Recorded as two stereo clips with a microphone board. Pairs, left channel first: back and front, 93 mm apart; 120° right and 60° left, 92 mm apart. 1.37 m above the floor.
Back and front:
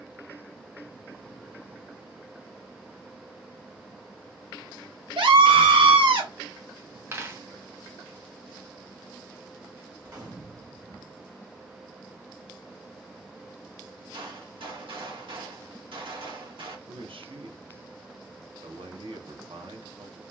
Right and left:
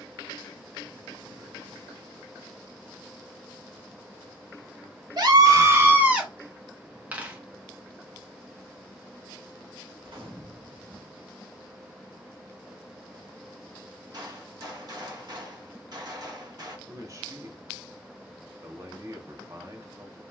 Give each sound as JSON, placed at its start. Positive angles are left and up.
{"t": 5.2, "sound": "a scream", "azimuth_deg": 20, "distance_m": 1.1}
{"t": 7.1, "sound": "a dropped coin", "azimuth_deg": 5, "distance_m": 0.8}
{"t": 10.0, "sound": "a gunshot", "azimuth_deg": 45, "distance_m": 1.6}
{"t": 14.1, "sound": "a gunshot", "azimuth_deg": 15, "distance_m": 1.0}
{"t": 16.9, "sound": "a man speaking", "azimuth_deg": 5, "distance_m": 0.7}